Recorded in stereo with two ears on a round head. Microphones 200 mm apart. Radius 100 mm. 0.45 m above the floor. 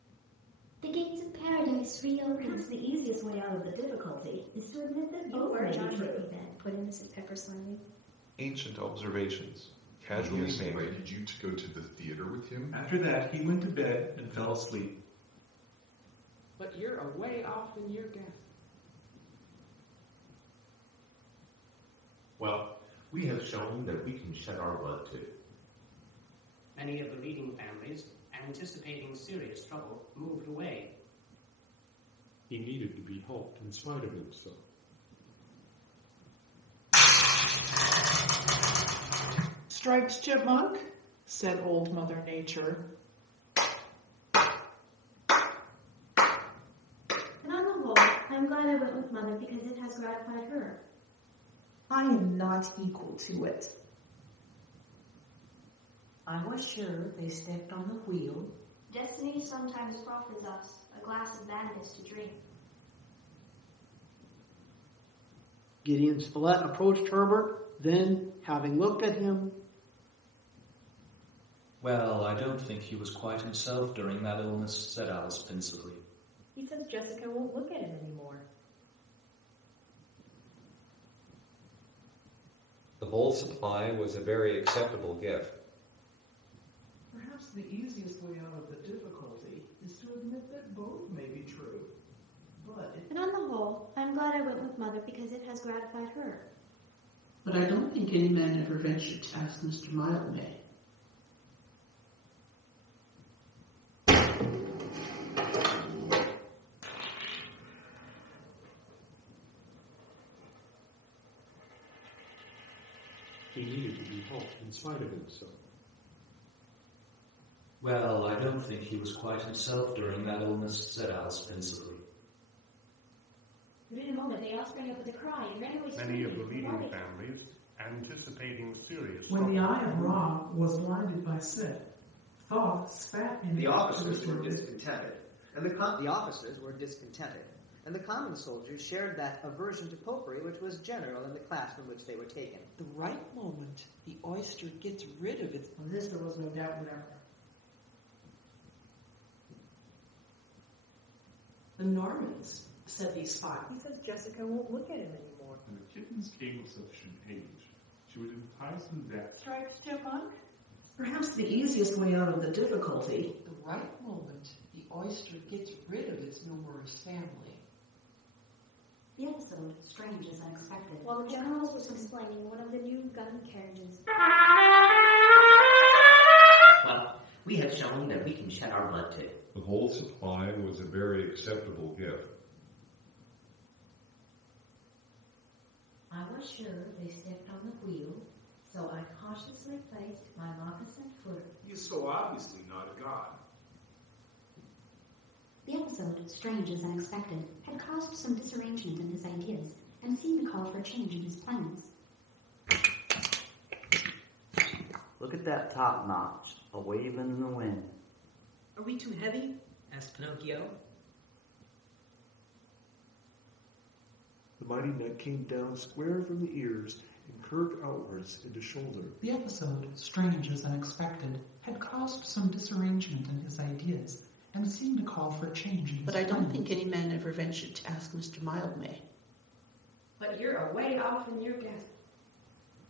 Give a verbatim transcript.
The gates of paradise reopen. Perhaps the easiest way out of the difficulty is to admit that both may be true. Then put in Missus Pepper slyly. Ancient observations, casually made. He invited you to go to the theater with him? After that, he went to bed and fell asleep. But you're away off in your guess. Well, we have shown that we can shed our blood too. Many of the leading families, anticipating serious trouble, moved away. He needed to be helped in spite of himself. Stripes, Chipmunk, said Old Mother Nature. And on the whole, I'm glad I went with Mother because it has gratified her. I am not equal to it. I was sure they stepped on the wheel. Destiny sometimes proffers us a glass of madness to drink. Gideon Spilett approached Herbert, then, having looked at him, well, I don't think he was quite himself during that illness, said Alice pensively. He says Jessica won't look at him anymore. The whole supply was a very acceptable gift. Perhaps the easiest way out of the difficulty is to admit that both may be true. But it... And on the whole, I'm glad I went with Mother because it has gratified her. But I don't think any man ever ventured to ask Mister Mildmay. He needed to be helped in spite of himself. Well, I don't think he was quite himself during that illness, said Alice pensively. Within a moment, they all sprang up with a cry and ran away. Many of the leading families, anticipating serious... When the eye of Ra was blinded by Sith, Thoth spat in the... The officers were discontented, and the, com- the officers were discontented, and the common soldiers shared that aversion to popery which was general in the class from which they were taken. The right moment, the oyster gets rid of its... Of this there was no doubt whatever. The Normans, said the spy. He says Jessica won't look at him anymore. When the kittens came of sufficient age, she would entice them back. Stripes, Chipmunk? Perhaps the easiest way out of the difficulty. The right moment, the oyster gets rid of its numerous family. The episode, strange as unexpected. While the generals was explaining one of the new gun carriages. Well, we have shown that we can shed our blood too. The whole supply was a very acceptable gift. I was sure they stepped on the wheel, so I cautiously placed my moccasined foot. He is so obviously not a god. The episode, strange as unexpected, had caused some disarrangement in his ideas, and seemed to call for a change in his plans. Look at that top notch, a waving in the wind. Are we too heavy? Asked Pinocchio. The mighty neck came down square from the ears and curved outwards into shoulder. The episode, strange as unexpected, had caused some disarrangement in his ideas, and seemed to call for a change in his But I don't plan. think any man ever ventured to ask Mister Mildmay. But you're away off in your guess.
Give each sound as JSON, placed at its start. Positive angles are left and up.
{"t": 0.8, "sound": "a woman speaking", "side_deg": -40, "distance_m": 1.4}
{"t": 2.3, "sound": "a woman speaking", "side_deg": -5, "distance_m": 2.5}
{"t": 5.3, "sound": "a woman speaking", "side_deg": 50, "distance_m": 1.9}
{"t": 8.4, "sound": "a man speaking", "side_deg": 5, "distance_m": 1.2}
{"t": 10.1, "sound": "a man speaking", "side_deg": -20, "distance_m": 1.4}
{"t": 12.7, "sound": "a man speaking", "side_deg": 70, "distance_m": 2.5}
{"t": 16.6, "sound": "a woman speaking", "side_deg": 25, "distance_m": 0.8}
{"t": 22.4, "sound": "a man speaking", "side_deg": -10, "distance_m": 2.0}
{"t": 26.8, "sound": "a man speaking", "side_deg": 40, "distance_m": 3.0}
{"t": 32.5, "sound": "a man speaking", "side_deg": 25, "distance_m": 0.8}
{"t": 36.9, "sound": "frying", "side_deg": 50, "distance_m": 3.5}
{"t": 39.7, "sound": "a woman speaking", "side_deg": -30, "distance_m": 1.0}
{"t": 43.6, "sound": "a clap", "side_deg": 65, "distance_m": 4.5}
{"t": 47.4, "sound": "a woman speaking", "side_deg": 70, "distance_m": 4.5}
{"t": 51.9, "sound": "a woman speaking", "side_deg": 45, "distance_m": 1.8}
{"t": 56.3, "sound": "a woman speaking", "side_deg": 15, "distance_m": 2.5}
{"t": 58.9, "sound": "a woman speaking", "side_deg": 75, "distance_m": 4.0}
{"t": 65.8, "sound": "a man speaking", "side_deg": 5, "distance_m": 0.9}
{"t": 71.8, "sound": "a man speaking", "side_deg": 5, "distance_m": 3.0}
{"t": 76.6, "sound": "a woman speaking", "side_deg": -5, "distance_m": 1.3}
{"t": 83.0, "sound": "a man speaking", "side_deg": 5, "distance_m": 1.5}
{"t": 84.7, "sound": "a clap", "side_deg": 25, "distance_m": 1.3}
{"t": 87.1, "sound": "a woman speaking", "side_deg": 55, "distance_m": 3.5}
{"t": 93.1, "sound": "a woman speaking", "side_deg": -35, "distance_m": 1.0}
{"t": 97.5, "sound": "a woman speaking", "side_deg": 80, "distance_m": 5.0}
{"t": 104.1, "sound": "a sliding door", "side_deg": -20, "distance_m": 1.2}
{"t": 106.8, "sound": "a dropped coin", "side_deg": 55, "distance_m": 1.9}
{"t": 113.5, "sound": "a man speaking", "side_deg": 20, "distance_m": 1.1}
{"t": 117.8, "sound": "a man speaking", "side_deg": 60, "distance_m": 4.0}
{"t": 123.9, "sound": "a woman speaking", "side_deg": 30, "distance_m": 4.0}
{"t": 126.0, "sound": "a man speaking", "side_deg": -10, "distance_m": 1.4}
{"t": 129.3, "sound": "a woman speaking", "side_deg": 60, "distance_m": 4.0}
{"t": 133.6, "sound": "a man speaking", "side_deg": 50, "distance_m": 4.5}
{"t": 136.0, "sound": "a man speaking", "side_deg": 20, "distance_m": 0.7}
{"t": 142.8, "sound": "a woman speaking", "side_deg": 25, "distance_m": 0.8}
{"t": 145.8, "sound": "a man speaking", "side_deg": 70, "distance_m": 3.0}
{"t": 151.8, "sound": "a woman speaking", "side_deg": 70, "distance_m": 3.0}
{"t": 153.7, "sound": "a woman speaking", "side_deg": 10, "distance_m": 1.3}
{"t": 155.7, "sound": "a man speaking", "side_deg": 60, "distance_m": 3.5}
{"t": 159.3, "sound": "a woman speaking", "side_deg": 10, "distance_m": 3.0}
{"t": 161.0, "sound": "a woman speaking", "side_deg": 50, "distance_m": 3.0}
{"t": 163.4, "sound": "a woman speaking", "side_deg": 20, "distance_m": 2.5}
{"t": 169.2, "sound": "a woman speaking", "side_deg": 70, "distance_m": 4.0}
{"t": 171.0, "sound": "a woman speaking", "side_deg": 30, "distance_m": 0.9}
{"t": 174.1, "sound": "a trumpet", "side_deg": 5, "distance_m": 1.4}
{"t": 176.8, "sound": "a man speaking", "side_deg": 55, "distance_m": 2.5}
{"t": 179.6, "sound": "a man speaking", "side_deg": 10, "distance_m": 2.0}
{"t": 186.1, "sound": "a woman speaking", "side_deg": 60, "distance_m": 2.5}
{"t": 191.6, "sound": "a man speaking", "side_deg": 70, "distance_m": 3.5}
{"t": 195.7, "sound": "a woman speaking", "side_deg": 35, "distance_m": 1.6}
{"t": 202.7, "sound": "a pop", "side_deg": -45, "distance_m": 0.5}
{"t": 205.2, "sound": "a man speaking", "side_deg": 10, "distance_m": 1.0}
{"t": 208.8, "sound": "a man speaking", "side_deg": -55, "distance_m": 1.2}
{"t": 214.6, "sound": "a man speaking", "side_deg": 35, "distance_m": 0.9}
{"t": 219.2, "sound": "a woman speaking", "side_deg": 65, "distance_m": 1.8}
{"t": 226.1, "sound": "a woman speaking", "side_deg": 0, "distance_m": 1.2}
{"t": 230.2, "sound": "a woman speaking", "side_deg": 70, "distance_m": 3.5}